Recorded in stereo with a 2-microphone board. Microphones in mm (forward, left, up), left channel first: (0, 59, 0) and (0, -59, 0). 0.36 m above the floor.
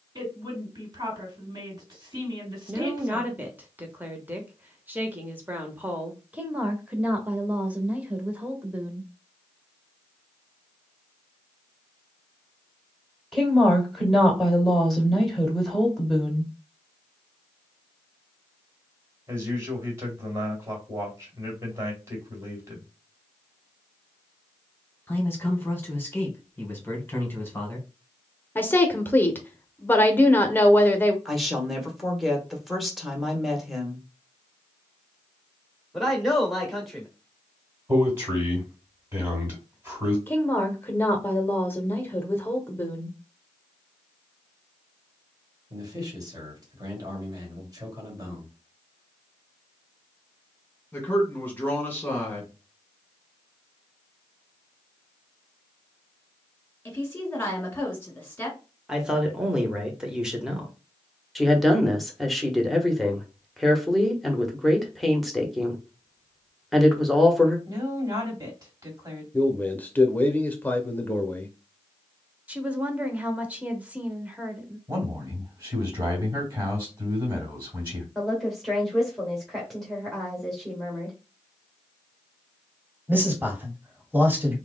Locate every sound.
0.1 s a woman speaking: 30° right (ahead or behind), 2.5 m
2.7 s a woman speaking: 15° right (ahead or behind), 0.9 m
6.3 s a woman speaking: 10° right (ahead or behind), 1.0 m
13.3 s a woman speaking: centre (ahead or behind), 1.7 m
19.3 s a man speaking: 20° right (ahead or behind), 2 m
25.1 s a man speaking: 20° left (ahead or behind), 1.4 m
28.6 s a woman speaking: 20° left (ahead or behind), 0.8 m
31.2 s a woman speaking: centre (ahead or behind), 1.2 m
35.9 s a man speaking: centre (ahead or behind), 1.5 m
37.9 s a man speaking: 25° right (ahead or behind), 2 m
40.3 s a woman speaking: 20° left (ahead or behind), 0.9 m
45.7 s a man speaking: 30° right (ahead or behind), 1.9 m
50.9 s a man speaking: 15° left (ahead or behind), 1.6 m
56.9 s a woman speaking: 15° left (ahead or behind), 1.8 m
58.9 s a man speaking: 5° right (ahead or behind), 0.9 m
61.4 s a woman speaking: centre (ahead or behind), 1.0 m
67.7 s a woman speaking: 25° right (ahead or behind), 2 m
69.3 s a man speaking: 15° left (ahead or behind), 0.9 m
72.5 s a woman speaking: 10° right (ahead or behind), 0.9 m
74.9 s a man speaking: 20° right (ahead or behind), 2.5 m
78.2 s a woman speaking: centre (ahead or behind), 1.6 m
83.1 s a man speaking: 15° right (ahead or behind), 1.8 m